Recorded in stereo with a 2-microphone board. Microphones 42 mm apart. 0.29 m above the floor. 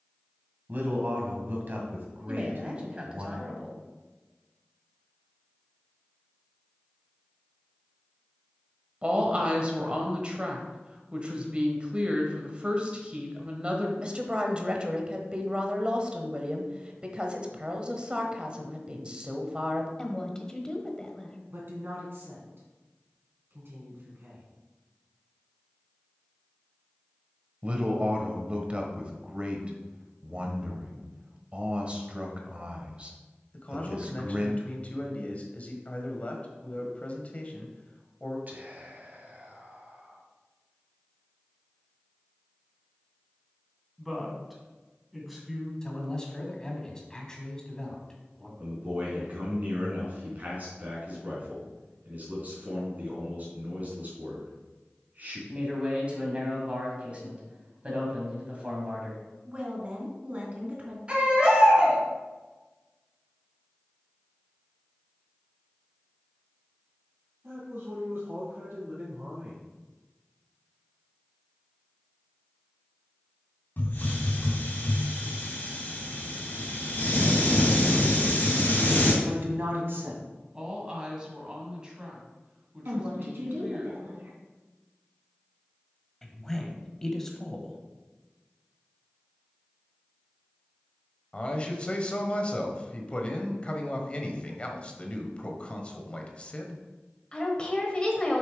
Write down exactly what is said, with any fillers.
Little Otto looked up with You may great imagine how wonder. desirable. All eyes were on the track, which was being cleared for the first heat of another. Mister Brown's rhetoric had been rather lost on William, because its pearls of sarcasm had been so far. "And what did you do with that letter?" "But do not accept," continued Fouquet. Little Otto looked up with great, wondering, awe-struck eyes. The But causal this connection grim between two ideas is e- either left without presentation or But, excuse So unless further evidence actually is developed, what When the boy had come near enough, he passed back his rifle, and his lips formed the almost noiseless word, "Shoot." made her way to a narrow bar of casement that opened into the Formbarder. Well then, lend him the twenty. That was when he was hog-tied and living high. But do not accept. All eyes were on the track, which And was what did being you do with cleared. that letter? And when it is full. I should say so myself, he put in, cutting off anything else the new proconsul might have said. I don't care if it is my old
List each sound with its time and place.
0.7 s a man speaking: 50° right (ahead or behind), 1.9 m
2.3 s a woman speaking: 30° right (ahead or behind), 1.6 m
9.0 s a woman speaking: 30° right (ahead or behind), 1.0 m
14.0 s a woman speaking: 25° right (ahead or behind), 1.0 m
20.0 s a woman speaking: 20° left (ahead or behind), 1.0 m
21.5 s a woman speaking: 60° right (ahead or behind), 2.5 m
27.6 s a man speaking: 30° right (ahead or behind), 1.2 m
33.5 s a man speaking: 35° left (ahead or behind), 1.3 m
38.5 s whispering: 45° right (ahead or behind), 1.7 m
44.0 s a woman speaking: 5° right (ahead or behind), 2 m
45.8 s a man speaking: 20° left (ahead or behind), 1.7 m
48.6 s a man speaking: 45° right (ahead or behind), 3 m
55.5 s a man speaking: 30° right (ahead or behind), 2 m
59.5 s a woman speaking: 35° right (ahead or behind), 2.5 m
61.1 s a baby crying: 30° right (ahead or behind), 3 m
67.4 s a man speaking: 55° right (ahead or behind), 2.5 m
73.8 s a hiss: 50° left (ahead or behind), 2.5 m
79.2 s a woman speaking: 60° right (ahead or behind), 1.8 m
80.5 s a woman speaking: 20° right (ahead or behind), 2 m
82.8 s a woman speaking: 60° right (ahead or behind), 3 m
86.2 s a woman speaking: 10° left (ahead or behind), 1.2 m
91.3 s a man speaking: 30° left (ahead or behind), 1.0 m
97.3 s a woman speaking: 25° left (ahead or behind), 1.5 m